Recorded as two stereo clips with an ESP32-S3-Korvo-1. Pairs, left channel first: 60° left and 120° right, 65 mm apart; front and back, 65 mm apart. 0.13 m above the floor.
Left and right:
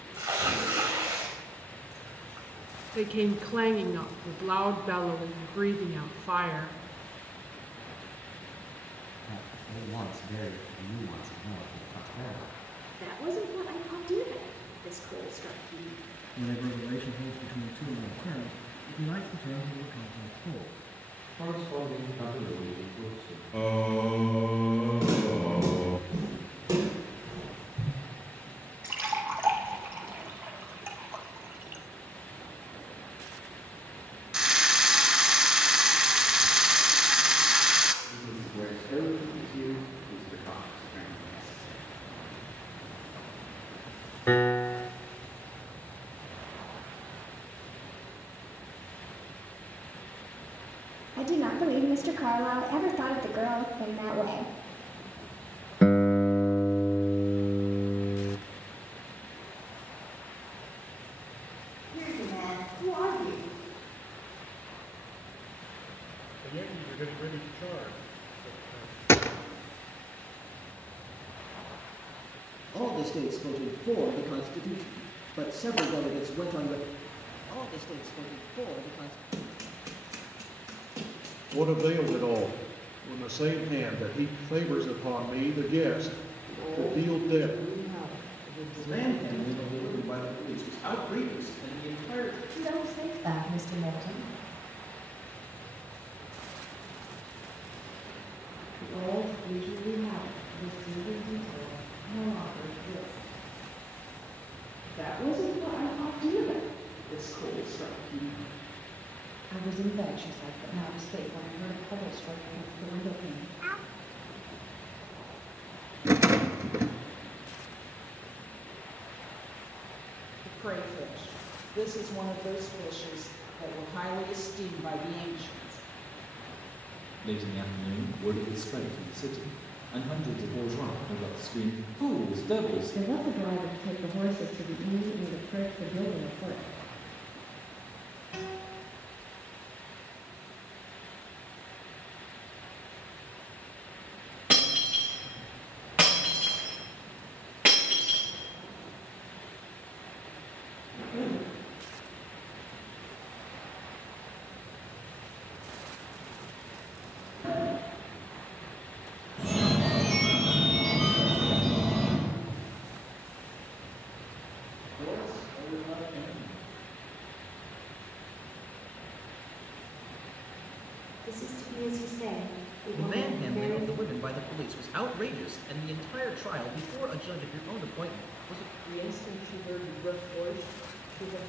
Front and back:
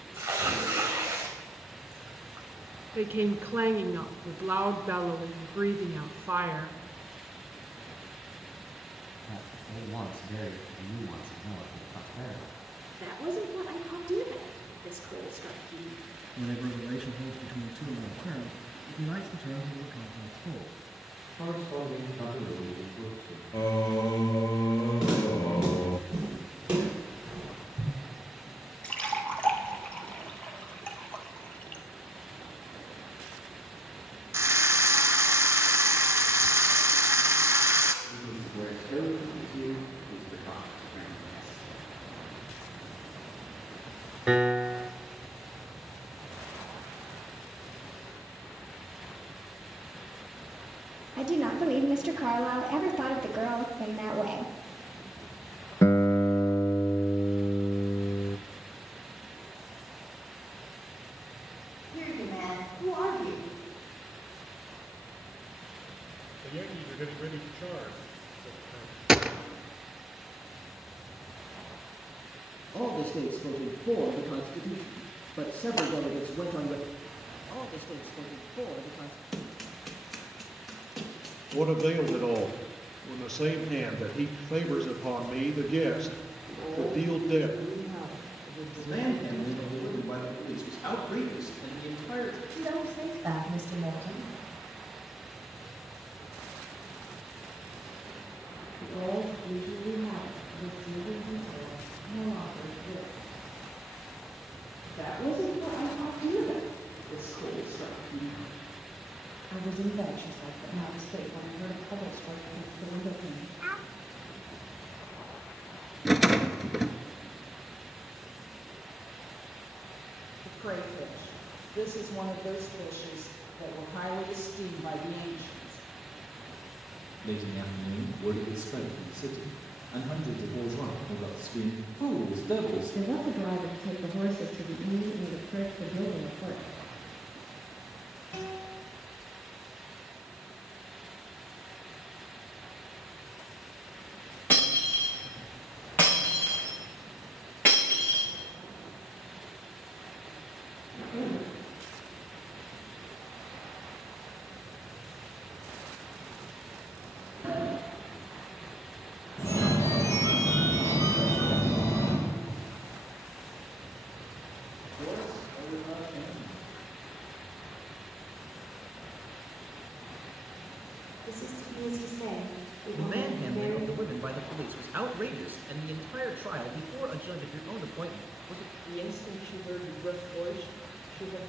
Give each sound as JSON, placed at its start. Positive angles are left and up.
{"t": 0.1, "sound": "tearing paper", "azimuth_deg": -130, "distance_m": 3.5}
{"t": 3.0, "sound": "a woman speaking", "azimuth_deg": -165, "distance_m": 1.1}
{"t": 9.3, "sound": "a man speaking", "azimuth_deg": 55, "distance_m": 3.0}
{"t": 12.9, "sound": "a woman speaking", "azimuth_deg": -125, "distance_m": 1.9}
{"t": 16.4, "sound": "a man speaking", "azimuth_deg": 90, "distance_m": 1.4}
{"t": 21.4, "sound": "a man speaking", "azimuth_deg": -50, "distance_m": 5.0}
{"t": 23.5, "sound": "singing", "azimuth_deg": -15, "distance_m": 0.5}
{"t": 25.0, "sound": "footsteps", "azimuth_deg": -105, "distance_m": 7.0}
{"t": 28.8, "sound": "a splash", "azimuth_deg": -65, "distance_m": 1.6}
{"t": 34.3, "sound": "a drill", "azimuth_deg": 170, "distance_m": 1.0}
{"t": 38.0, "sound": "a man speaking", "azimuth_deg": -10, "distance_m": 8.5}
{"t": 44.3, "sound": "a piano", "azimuth_deg": 105, "distance_m": 0.6}
{"t": 51.2, "sound": "a woman speaking", "azimuth_deg": -105, "distance_m": 3.0}
{"t": 55.8, "sound": "a guitar", "azimuth_deg": -10, "distance_m": 0.6}
{"t": 61.9, "sound": "a woman speaking", "azimuth_deg": 20, "distance_m": 7.5}
{"t": 66.4, "sound": "a man speaking", "azimuth_deg": 60, "distance_m": 1.3}
{"t": 69.1, "sound": "a gunshot", "azimuth_deg": 100, "distance_m": 0.5}
{"t": 72.7, "sound": "a man speaking", "azimuth_deg": -35, "distance_m": 1.7}
{"t": 75.8, "sound": "scissors", "azimuth_deg": -5, "distance_m": 1.4}
{"t": 77.5, "sound": "a man speaking", "azimuth_deg": 5, "distance_m": 1.1}
{"t": 79.3, "sound": "running footsteps", "azimuth_deg": -85, "distance_m": 1.8}
{"t": 81.5, "sound": "a man speaking", "azimuth_deg": -85, "distance_m": 2.5}
{"t": 86.5, "sound": "a woman speaking", "azimuth_deg": -115, "distance_m": 3.0}
{"t": 88.7, "sound": "a man speaking", "azimuth_deg": 0, "distance_m": 6.0}
{"t": 92.5, "sound": "a woman speaking", "azimuth_deg": -125, "distance_m": 6.0}
{"t": 98.8, "sound": "a woman speaking", "azimuth_deg": -40, "distance_m": 3.0}
{"t": 104.9, "sound": "a woman speaking", "azimuth_deg": -20, "distance_m": 4.0}
{"t": 109.5, "sound": "a woman speaking", "azimuth_deg": -55, "distance_m": 4.5}
{"t": 113.6, "sound": "a child speaking", "azimuth_deg": -125, "distance_m": 0.9}
{"t": 116.0, "sound": "a rattle", "azimuth_deg": -95, "distance_m": 0.8}
{"t": 120.5, "sound": "a woman speaking", "azimuth_deg": -40, "distance_m": 4.5}
{"t": 127.2, "sound": "a man speaking", "azimuth_deg": -25, "distance_m": 4.0}
{"t": 132.9, "sound": "a woman speaking", "azimuth_deg": -75, "distance_m": 2.0}
{"t": 138.3, "sound": "a guitar", "azimuth_deg": -60, "distance_m": 9.0}
{"t": 144.5, "sound": "breaking glass", "azimuth_deg": -60, "distance_m": 7.0}
{"t": 150.9, "sound": "a cough", "azimuth_deg": -5, "distance_m": 5.5}
{"t": 157.4, "sound": "a sliding door", "azimuth_deg": -140, "distance_m": 0.7}
{"t": 159.4, "sound": "a phone ringing", "azimuth_deg": -35, "distance_m": 1.8}
{"t": 164.8, "sound": "a man speaking", "azimuth_deg": -95, "distance_m": 8.0}
{"t": 171.2, "sound": "a woman speaking", "azimuth_deg": -35, "distance_m": 8.5}
{"t": 172.9, "sound": "a man speaking", "azimuth_deg": -175, "distance_m": 1.2}
{"t": 178.8, "sound": "a woman speaking", "azimuth_deg": 35, "distance_m": 3.0}